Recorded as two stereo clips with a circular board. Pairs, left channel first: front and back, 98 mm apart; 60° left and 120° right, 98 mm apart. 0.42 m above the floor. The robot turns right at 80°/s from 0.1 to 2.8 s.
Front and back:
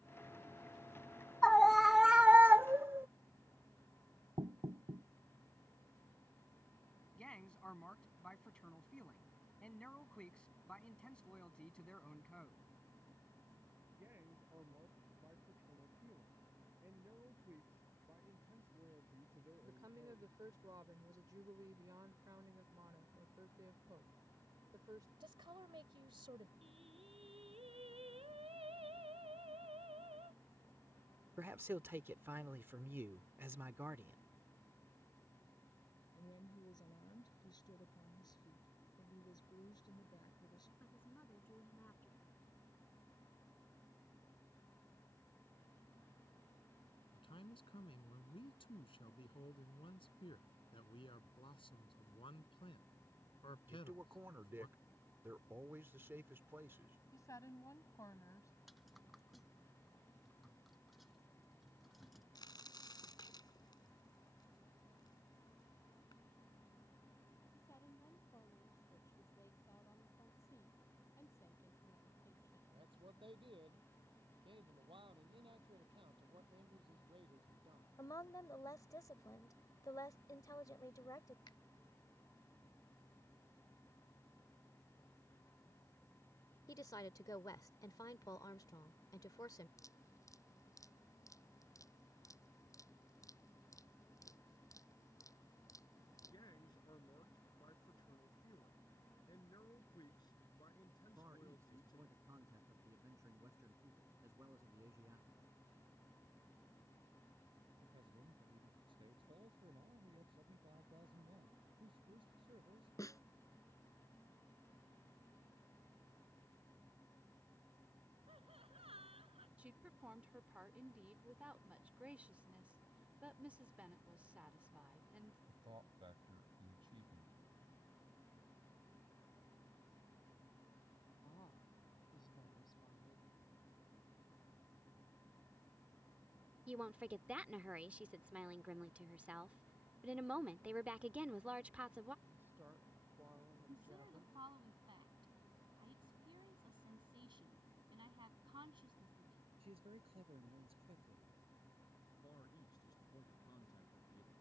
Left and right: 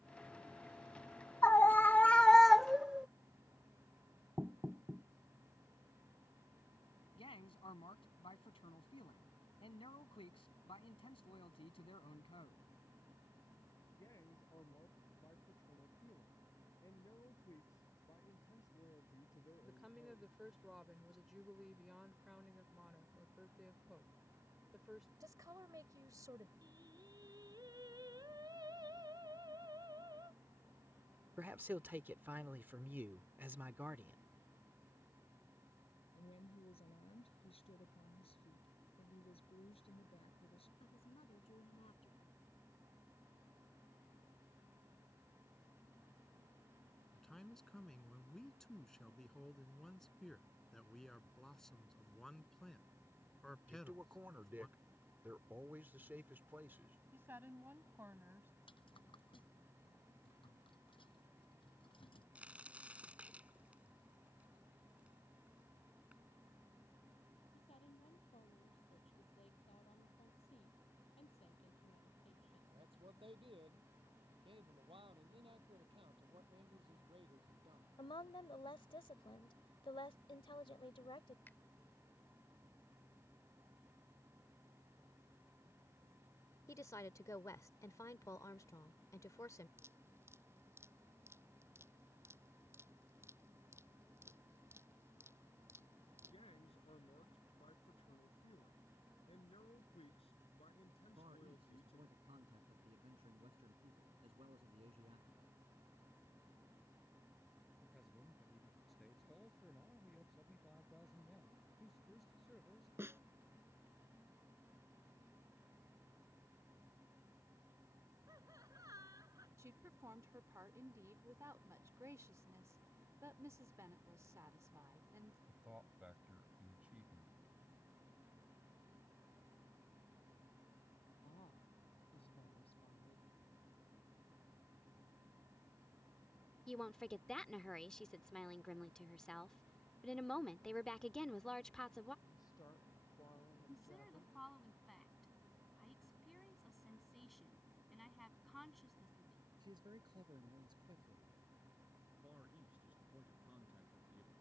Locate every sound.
1.4 s a scream: 60° left; by 3.1 s 170° left
4.4 s knocking: 170° left
7.2 s a man speaking: 80° left
14.0 s a man speaking: 115° left
19.6 s a woman speaking: 155° left
25.2 s a woman speaking: 165° right
26.6 s singing: 170° right
31.4 s a man speaking: 160° right
36.1 s a woman speaking: 45° left
40.8 s a woman speaking: 70° left
47.1 s a man speaking: 25° right
53.7 s a man speaking: 160° right
57.1 s a woman speaking: 55° right
58.7 s a rattle: 90° left
62.4 s a crack: 45° right
67.5 s a woman speaking: 60° left
72.7 s a man speaking: 150° right
78.0 s a woman speaking: 45° left
81.5 s a finger snap: 5° right
86.7 s a woman speaking: 20° left
89.8 s dripping: 55° right
96.3 s a man speaking: 45° left
101.1 s a man speaking: 120° right
107.8 s a man speaking: 150° left
113.0 s a snare drum: 55° right
118.3 s laughter: 175° right
119.6 s a woman speaking: 120° right
125.5 s a man speaking: 165° left
131.2 s a woman speaking: 40° left
136.7 s a woman speaking: 130° left
142.2 s a woman speaking: 110° left
143.7 s a woman speaking: 150° left
149.6 s a man speaking: 165° right
152.1 s a man speaking: 45° right